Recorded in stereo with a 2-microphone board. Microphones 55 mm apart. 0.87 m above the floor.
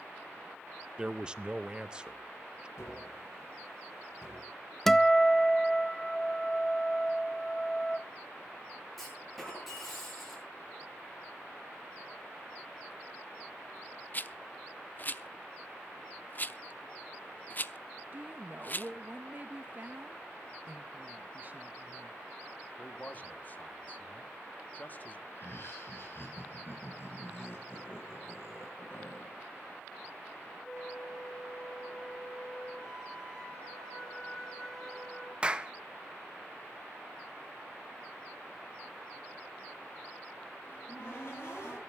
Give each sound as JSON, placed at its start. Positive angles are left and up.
{"t": 1.0, "sound": "a man speaking", "side_deg": -20, "distance_m": 0.6}
{"t": 2.8, "sound": "tapping", "side_deg": 70, "distance_m": 5.0}
{"t": 4.9, "sound": "a guitar", "side_deg": 5, "distance_m": 0.5}
{"t": 9.0, "sound": "a clunk", "side_deg": 0, "distance_m": 10.0}
{"t": 14.1, "sound": "a rattle", "side_deg": 35, "distance_m": 0.6}
{"t": 18.1, "sound": "a woman speaking", "side_deg": -35, "distance_m": 1.0}
{"t": 22.8, "sound": "a man speaking", "side_deg": 35, "distance_m": 1.1}
{"t": 25.3, "sound": "laughter", "side_deg": 50, "distance_m": 4.5}
{"t": 30.6, "sound": "a flute", "side_deg": 20, "distance_m": 7.5}
{"t": 35.4, "sound": "a clap", "side_deg": -20, "distance_m": 0.6}
{"t": 40.7, "sound": "a cupboard door", "side_deg": 50, "distance_m": 9.5}